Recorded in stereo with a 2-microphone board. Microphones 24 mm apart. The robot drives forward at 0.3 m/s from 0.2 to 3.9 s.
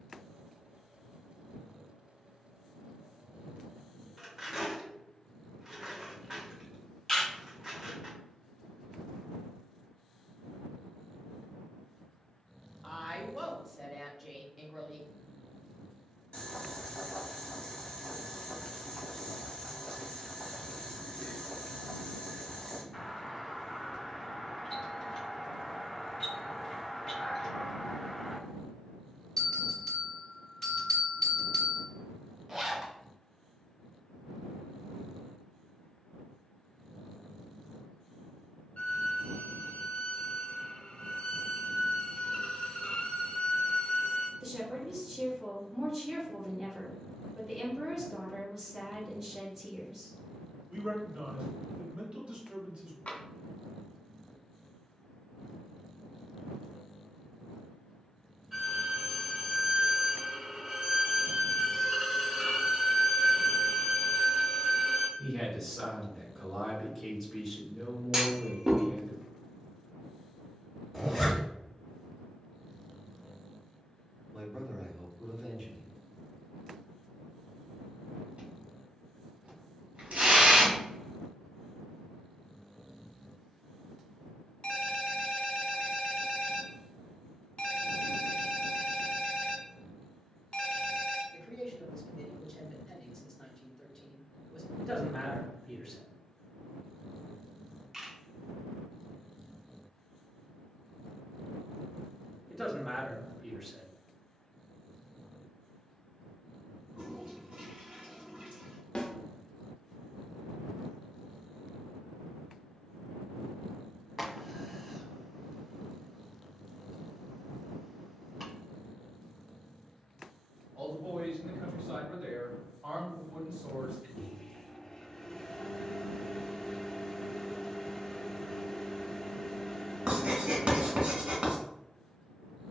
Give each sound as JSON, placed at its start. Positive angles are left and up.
{"t": 4.2, "sound": "cutlery clinking", "side_deg": -15, "distance_m": 0.9}
{"t": 7.1, "sound": "a camera shutter", "side_deg": 15, "distance_m": 1.4}
{"t": 12.8, "sound": "a woman speaking", "side_deg": -5, "distance_m": 0.7}
{"t": 16.3, "sound": "boiling", "side_deg": 60, "distance_m": 0.9}
{"t": 22.9, "sound": "a doorbell", "side_deg": 25, "distance_m": 1.7}
{"t": 29.4, "sound": "a bell", "side_deg": 20, "distance_m": 1.9}
{"t": 32.5, "sound": "a zipper", "side_deg": -20, "distance_m": 0.7}
{"t": 38.8, "sound": "a violin", "side_deg": 80, "distance_m": 0.6}
{"t": 44.4, "sound": "a woman speaking", "side_deg": -15, "distance_m": 1.4}
{"t": 50.7, "sound": "a man speaking", "side_deg": -55, "distance_m": 1.2}
{"t": 53.1, "sound": "tapping", "side_deg": 85, "distance_m": 0.5}
{"t": 58.5, "sound": "a violin", "side_deg": -10, "distance_m": 1.6}
{"t": 65.2, "sound": "a man speaking", "side_deg": 5, "distance_m": 1.8}
{"t": 68.1, "sound": "a clunk", "side_deg": -30, "distance_m": 0.7}
{"t": 70.9, "sound": "a zipper", "side_deg": -10, "distance_m": 1.7}
{"t": 74.3, "sound": "a man speaking", "side_deg": -25, "distance_m": 0.8}
{"t": 78.4, "sound": "a splash", "side_deg": -85, "distance_m": 1.1}
{"t": 84.6, "sound": "a ringtone", "side_deg": 55, "distance_m": 0.7}
{"t": 91.3, "sound": "a man speaking", "side_deg": 20, "distance_m": 0.9}
{"t": 94.8, "sound": "a man speaking", "side_deg": 15, "distance_m": 1.0}
{"t": 97.9, "sound": "a camera shutter", "side_deg": -20, "distance_m": 0.8}
{"t": 102.5, "sound": "a man speaking", "side_deg": -5, "distance_m": 0.8}
{"t": 106.9, "sound": "a toilet flushing", "side_deg": -60, "distance_m": 1.5}
{"t": 109.0, "sound": "a snare drum", "side_deg": 50, "distance_m": 0.6}
{"t": 114.2, "sound": "a crack", "side_deg": -10, "distance_m": 0.5}
{"t": 120.8, "sound": "a man speaking", "side_deg": -50, "distance_m": 1.5}
{"t": 124.2, "sound": "a microwave", "side_deg": 30, "distance_m": 0.6}
{"t": 130.1, "sound": "writing", "side_deg": -65, "distance_m": 1.1}